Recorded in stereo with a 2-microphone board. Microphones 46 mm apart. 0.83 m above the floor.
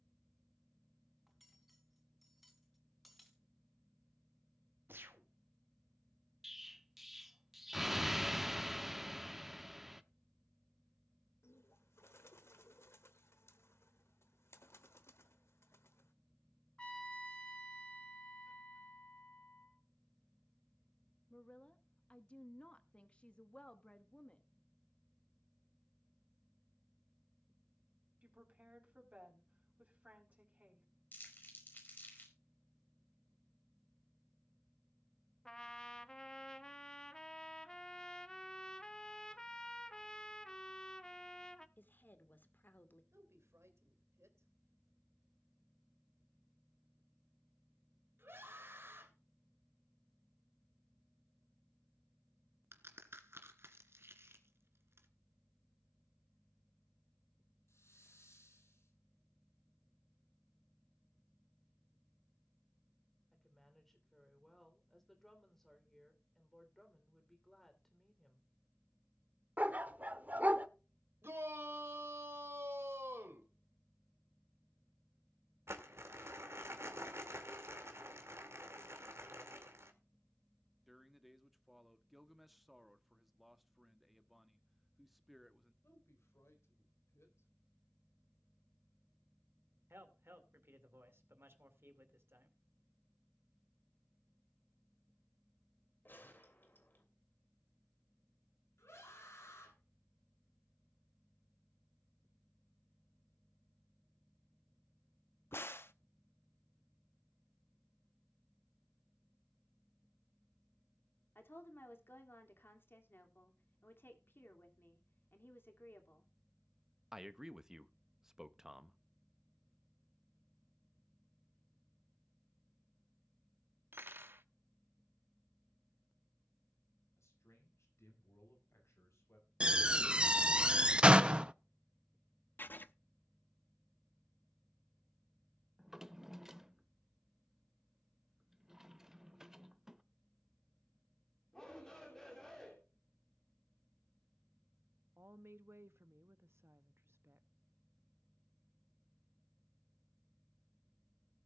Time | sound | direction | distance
1.3 | cutlery clinking | centre (ahead or behind) | 4 m
4.9 | a gunshot | 55° right (ahead or behind) | 1.5 m
6.4 | an explosion | 5° right (ahead or behind) | 0.8 m
11.4 | a bird | 70° left (ahead or behind) | 1.0 m
16.8 | a trumpet | 25° left (ahead or behind) | 2.5 m
21.3 | a woman speaking | 25° left (ahead or behind) | 1.0 m
28.2 | a woman speaking | 35° right (ahead or behind) | 5 m
31.1 | crumpling | 45° left (ahead or behind) | 4.5 m
35.5 | a trumpet | 15° left (ahead or behind) | 0.8 m
41.8 | a woman speaking | 45° left (ahead or behind) | 1.9 m
43.1 | a woman speaking | 85° right | 3 m
48.2 | a scream | 55° right (ahead or behind) | 3.5 m
52.7 | a crack | 65° right (ahead or behind) | 2 m
57.7 | a hiss | 85° left | 6.5 m
63.3 | a woman speaking | 5° left (ahead or behind) | 3.5 m
69.6 | a dog barking | 35° right (ahead or behind) | 1.0 m
71.2 | a shout | 65° right (ahead or behind) | 3.5 m
75.7 | crumpling | 75° right (ahead or behind) | 2.5 m
80.9 | a man speaking | 5° right (ahead or behind) | 1.1 m
85.8 | a woman speaking | 75° left (ahead or behind) | 4.5 m
89.9 | a man speaking | 60° right (ahead or behind) | 2.5 m
96.0 | a gunshot | 45° left (ahead or behind) | 3 m
98.8 | a scream | 75° left (ahead or behind) | 8 m
105.5 | a crack | 60° left (ahead or behind) | 0.7 m
111.3 | a woman speaking | 55° left (ahead or behind) | 2.5 m
117.1 | a man speaking | 10° right (ahead or behind) | 0.9 m
123.9 | cutlery clinking | 55° right (ahead or behind) | 0.5 m
127.2 | a man speaking | 85° left | 6 m
129.6 | a door slam | 20° right (ahead or behind) | 0.5 m
132.6 | writing | 45° left (ahead or behind) | 0.6 m
135.8 | a drawer | 10° right (ahead or behind) | 0.6 m
141.5 | a shout | 15° left (ahead or behind) | 2.5 m
145.2 | a woman speaking | 65° right (ahead or behind) | 0.7 m